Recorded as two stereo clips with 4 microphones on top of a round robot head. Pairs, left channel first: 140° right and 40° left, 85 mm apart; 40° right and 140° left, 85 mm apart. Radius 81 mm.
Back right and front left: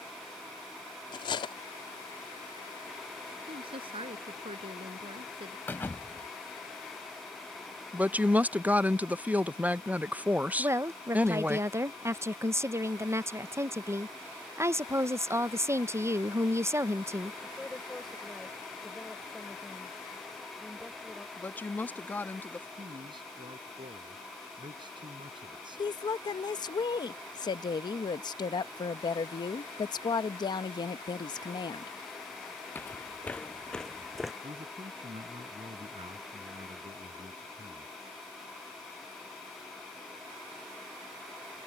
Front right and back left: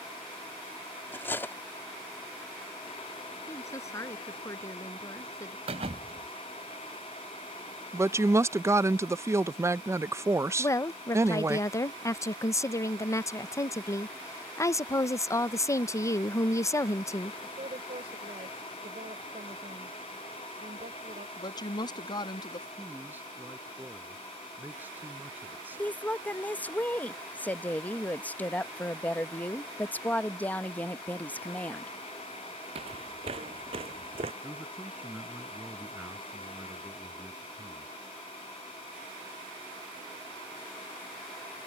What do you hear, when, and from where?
1.1 s cutlery clinking: 105° right
3.5 s a woman speaking: 20° left
5.7 s a thud: 150° left
7.9 s a woman speaking: 100° left
10.6 s a woman speaking: 5° right
17.4 s a woman speaking: 130° left
21.4 s a woman speaking: 70° right
22.8 s a man speaking: 70° left
25.8 s a woman speaking: 110° right
32.8 s footsteps: 150° left; by 34.3 s 125° left
34.4 s a man speaking: 70° left